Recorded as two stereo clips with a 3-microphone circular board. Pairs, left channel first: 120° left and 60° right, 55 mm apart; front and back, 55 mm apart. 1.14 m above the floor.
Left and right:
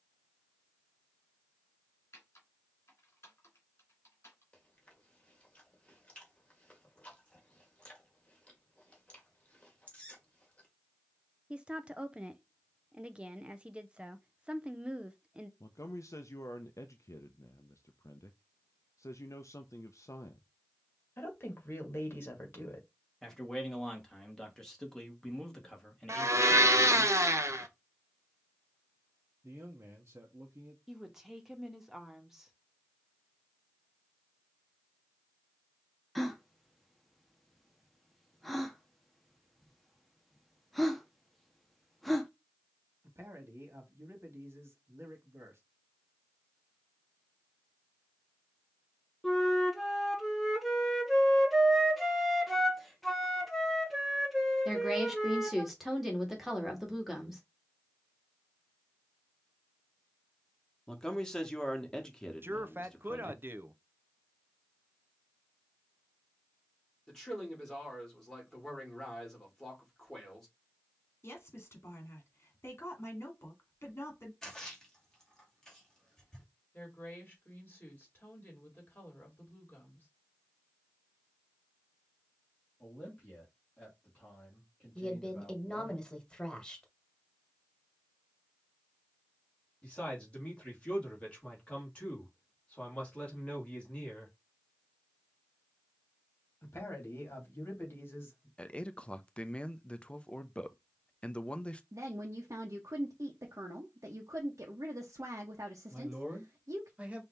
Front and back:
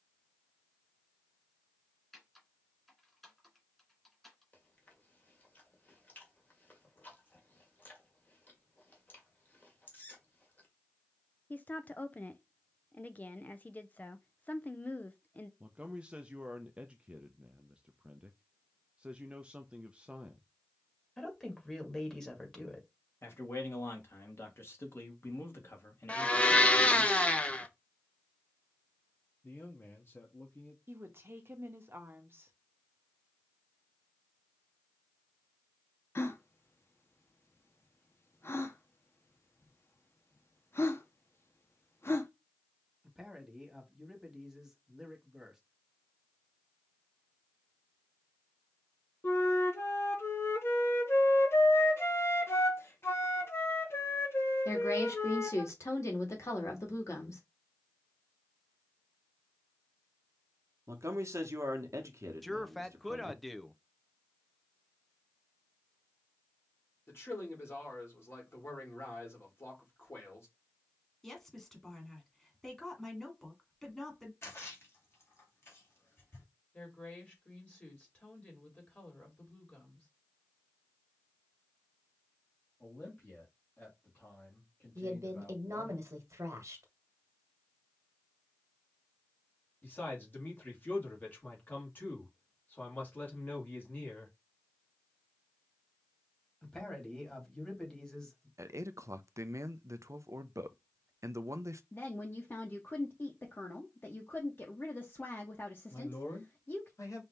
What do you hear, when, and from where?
2.1 s typing on a keyboard: 80° left, 2 m
4.5 s chewing: 55° left, 1.7 m
11.5 s a woman speaking: 10° right, 0.7 m
15.6 s a man speaking: 110° left, 0.6 m
21.2 s a woman speaking: 75° left, 2.0 m
23.2 s a man speaking: 35° left, 1.7 m
26.1 s a blender: 65° right, 0.7 m
29.4 s a man speaking: 45° right, 1.0 m
30.9 s a woman speaking: 145° right, 1.2 m
36.1 s a gasp: 30° left, 0.8 m
43.0 s a man speaking: 100° right, 1.5 m
49.2 s a flute: 30° left, 1.0 m
54.6 s a woman speaking: 25° left, 1.9 m
60.9 s a man speaking: 165° right, 1.2 m
62.4 s a man speaking: 90° right, 0.5 m
67.1 s a man speaking: 40° left, 3 m
71.2 s a woman speaking: 80° left, 2.5 m
74.4 s a splash: 40° left, 2 m
76.7 s a woman speaking: 60° left, 3.5 m
82.8 s a man speaking: 55° left, 2 m
85.0 s a woman speaking: 170° right, 1.6 m
89.8 s a man speaking: 50° left, 2.5 m
96.6 s a man speaking: 70° left, 2.5 m
98.6 s a man speaking: 175° right, 0.6 m
101.9 s a woman speaking: 55° right, 1.0 m
105.9 s a man speaking: 5° left, 1.7 m